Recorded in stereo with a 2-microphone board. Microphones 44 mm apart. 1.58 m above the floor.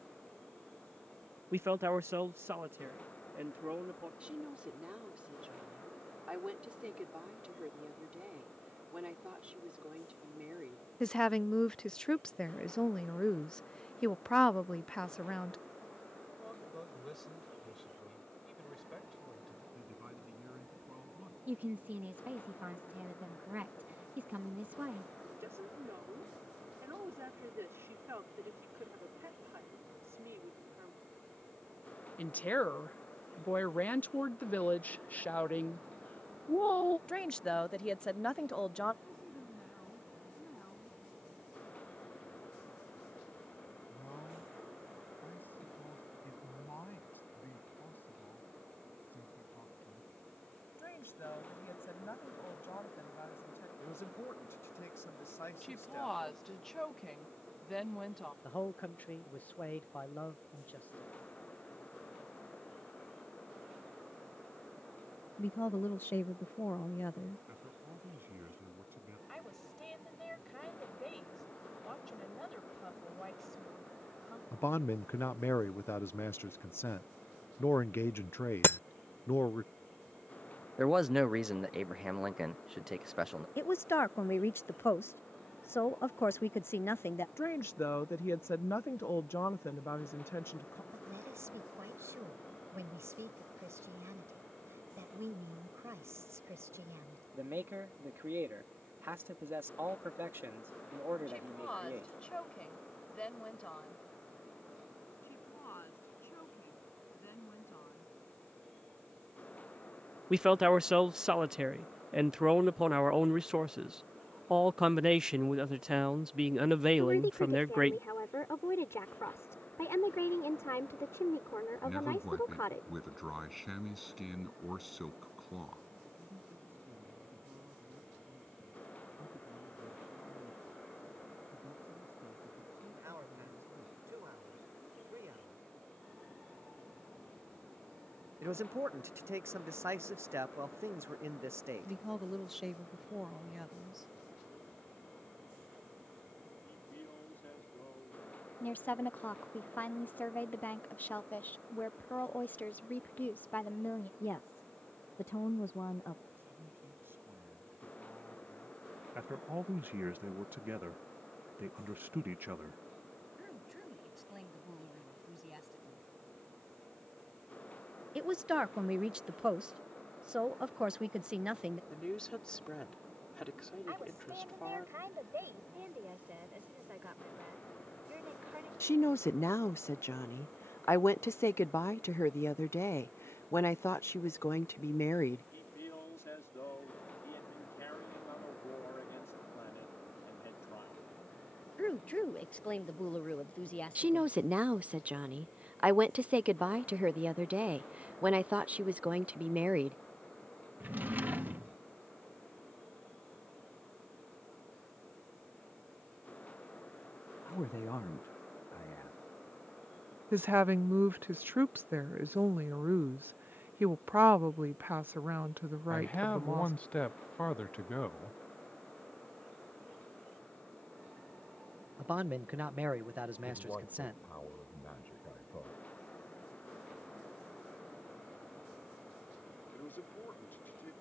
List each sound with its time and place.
1.5 s a man speaking: 70° right (ahead or behind); by 4.1 s 45° right (ahead or behind)
4.2 s a woman speaking: 25° right (ahead or behind)
11.0 s a woman speaking: 20° left (ahead or behind)
16.3 s a man speaking: 5° left (ahead or behind)
19.7 s a man speaking: 20° right (ahead or behind)
21.5 s a woman speaking: 45° right (ahead or behind)
25.3 s a woman speaking: 80° right
32.2 s a woman speaking: 35° left (ahead or behind)
37.1 s a woman speaking: 20° left (ahead or behind)
39.0 s a woman speaking: 15° left (ahead or behind)
43.9 s a man speaking: 45° left (ahead or behind)
50.8 s a woman speaking: 60° left (ahead or behind)
53.8 s a man speaking: 70° left (ahead or behind)
55.6 s a woman speaking: 10° left (ahead or behind)
58.4 s a man speaking: 40° left (ahead or behind)
65.4 s a woman speaking: 55° left (ahead or behind)
67.5 s a man speaking: 55° right (ahead or behind)
69.3 s a woman speaking: 10° left (ahead or behind)
74.5 s a man speaking: 60° left (ahead or behind)
78.6 s breaking glass: 60° left (ahead or behind)
80.8 s a man speaking: 10° right (ahead or behind)
83.6 s a woman speaking: 65° left (ahead or behind)
87.4 s a woman speaking: 70° left (ahead or behind)
90.9 s a woman speaking: 85° right
97.3 s a man speaking: 60° right (ahead or behind)
101.3 s a woman speaking: 25° left (ahead or behind)
105.2 s a woman speaking: 65° left (ahead or behind)
110.3 s a man speaking: 15° right (ahead or behind)
117.0 s a woman speaking: 90° left
121.8 s a man speaking: centre (ahead or behind)
126.1 s a man speaking: 50° right (ahead or behind)
132.9 s a man speaking: 85° right
138.4 s a man speaking: 75° right (ahead or behind)
141.8 s a woman speaking: 10° right (ahead or behind)
146.7 s a man speaking: 45° left (ahead or behind)
148.6 s a woman speaking: 45° left (ahead or behind)
154.2 s a woman speaking: 80° left
156.4 s a man speaking: 55° right (ahead or behind)
159.2 s a man speaking: 50° right (ahead or behind)
163.4 s a woman speaking: 5° right (ahead or behind)
168.2 s a woman speaking: 20° right (ahead or behind)
171.9 s a woman speaking: 20° left (ahead or behind)
173.9 s a woman speaking: 85° right
175.7 s a woman speaking: 40° right (ahead or behind)
178.8 s a woman speaking: 75° left (ahead or behind)
185.5 s a man speaking: 85° left
191.8 s a woman speaking: 30° left (ahead or behind)
193.9 s a woman speaking: 30° right (ahead or behind)
200.8 s a drawer: 45° right (ahead or behind)
207.4 s a man speaking: 80° left
210.3 s a woman speaking: 50° right (ahead or behind)
215.9 s a man speaking: 30° left (ahead or behind)
222.0 s a man speaking: 40° right (ahead or behind)
223.4 s a man speaking: 30° left (ahead or behind)
229.7 s a man speaking: 45° left (ahead or behind)